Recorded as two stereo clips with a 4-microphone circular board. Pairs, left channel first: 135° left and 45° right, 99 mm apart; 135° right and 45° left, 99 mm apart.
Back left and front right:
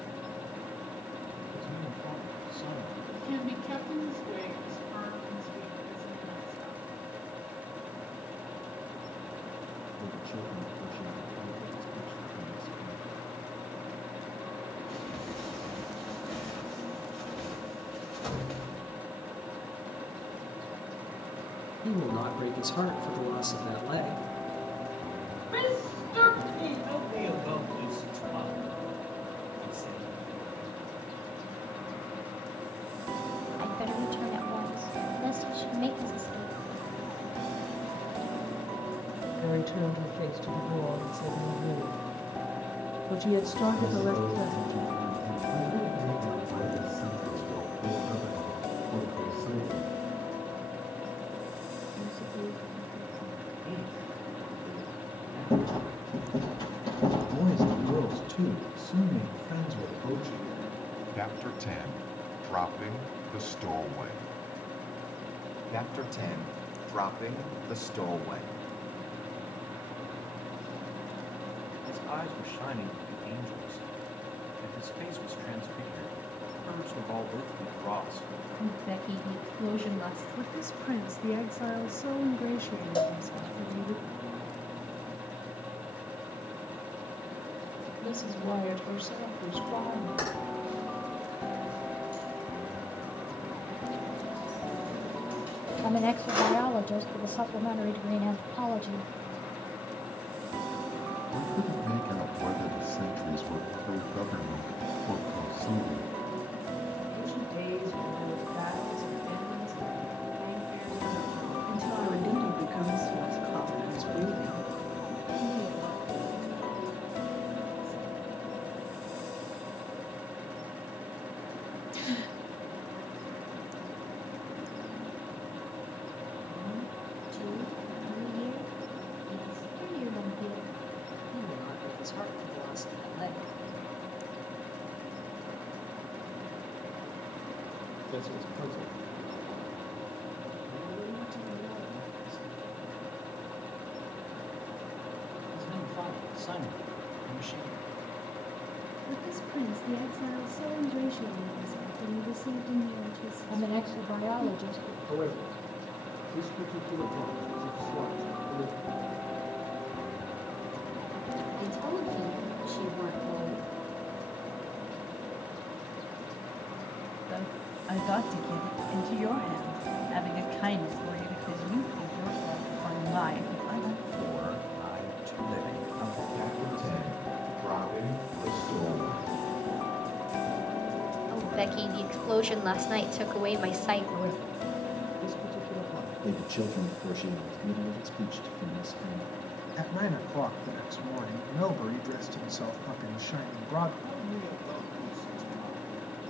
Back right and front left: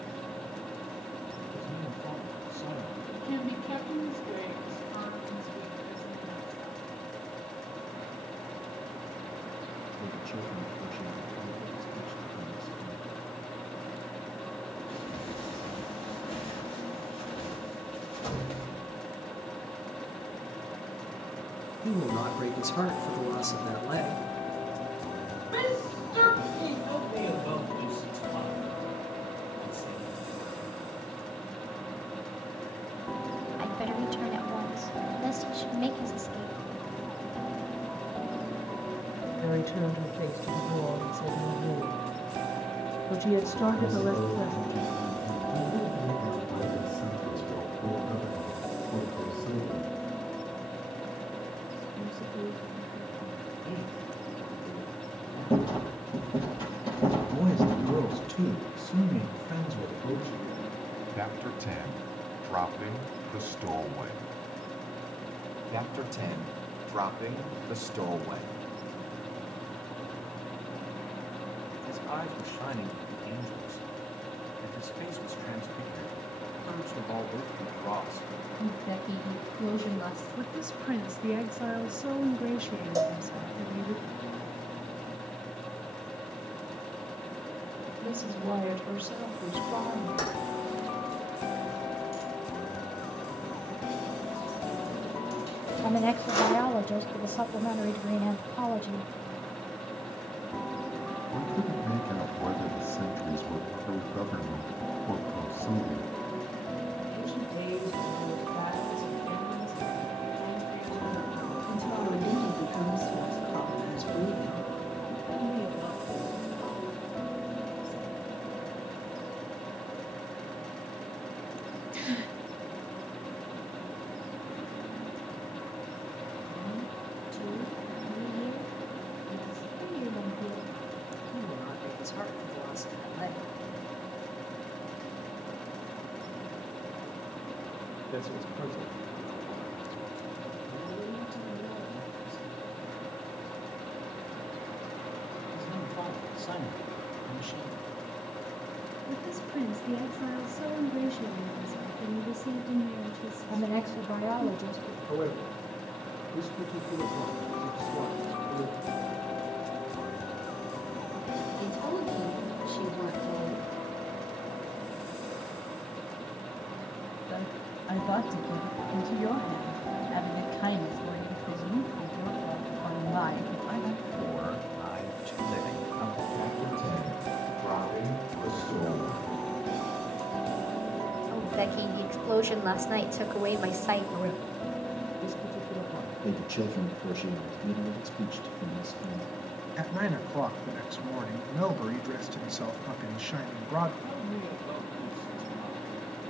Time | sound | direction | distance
1.5 | a man speaking | 165° left | 3 m
3.1 | a woman speaking | 140° right | 7 m
10.0 | a man speaking | 140° left | 1.9 m
14.9 | crumpling | 140° right | 7.5 m
21.8 | a man speaking | 170° left | 2.5 m
25.5 | a shout | 165° right | 3 m
26.9 | a man speaking | 120° right | 5 m
33.6 | a woman speaking | 40° right | 0.9 m
39.4 | a woman speaking | 175° left | 1.5 m
43.7 | a man speaking | 115° right | 10 m
45.5 | a man speaking | 110° right | 10 m
52.0 | a man speaking | 140° left | 6.5 m
53.6 | a man speaking | 120° right | 4.5 m
55.5 | a rattle | straight behind | 6 m
57.2 | a man speaking | 140° left | 2.5 m
59.7 | a man speaking | 130° right | 8 m
61.1 | a man speaking | 75° left | 1.5 m
65.7 | a man speaking | 95° left | 2.5 m
71.9 | a man speaking | 170° right | 1.9 m
78.6 | a woman speaking | 160° right | 1.7 m
80.4 | a woman speaking | 110° left | 1.0 m
83.0 | a cowbell | 100° left | 1.6 m
88.0 | a woman speaking | 115° left | 3.5 m
90.2 | keys jangling | 115° right | 7.5 m
95.8 | a woman speaking | straight behind | 1.0 m
101.3 | a man speaking | 175° right | 1.7 m
107.1 | a woman speaking | 110° right | 7 m
111.7 | a woman speaking | 125° right | 3 m
115.2 | a man speaking | 160° left | 6 m
121.9 | a gasp | 120° left | 2.5 m
126.4 | a woman speaking | 145° right | 5.5 m
131.3 | a man speaking | 170° left | 2 m
138.1 | a man speaking | 175° left | 7.5 m
140.7 | a man speaking | 125° right | 2.5 m
145.5 | a man speaking | 140° right | 3 m
149.1 | a woman speaking | 135° left | 3.5 m
153.5 | a woman speaking | 170° left | 2.5 m
155.1 | a man speaking | 155° right | 6 m
161.6 | a woman speaking | 110° right | 3 m
167.3 | a woman speaking | 140° right | 1.2 m
173.7 | a man speaking | 60° right | 1.4 m
176.3 | a man speaking | 120° right | 7.5 m
181.3 | a woman speaking | 25° left | 1.0 m
184.1 | a man speaking | 170° left | 1.9 m
186.2 | a man speaking | straight behind | 3.5 m
189.8 | a man speaking | 125° left | 1.2 m
194.0 | a man speaking | 175° right | 7 m